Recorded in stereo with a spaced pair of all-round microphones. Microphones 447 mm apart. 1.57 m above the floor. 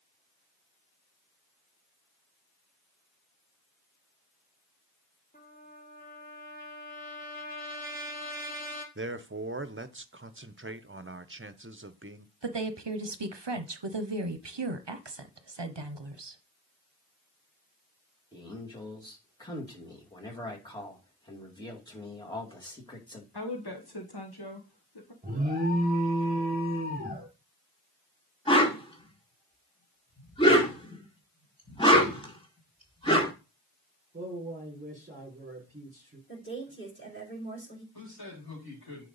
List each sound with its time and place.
5.3 s a trumpet: 20° left (ahead or behind), 2.0 m
8.9 s a man speaking: 30° right (ahead or behind), 0.7 m
12.4 s a woman speaking: 75° right (ahead or behind), 0.8 m
18.3 s a man speaking: 10° left (ahead or behind), 2 m
23.4 s a woman speaking: 60° left (ahead or behind), 1.5 m
25.2 s an alarm: 20° right (ahead or behind), 1.7 m
28.5 s a whoosh: 10° left (ahead or behind), 1.4 m
34.1 s a man speaking: 20° right (ahead or behind), 5.5 m
36.3 s a woman speaking: 25° left (ahead or behind), 3 m
38.0 s a man speaking: 55° left (ahead or behind), 3.5 m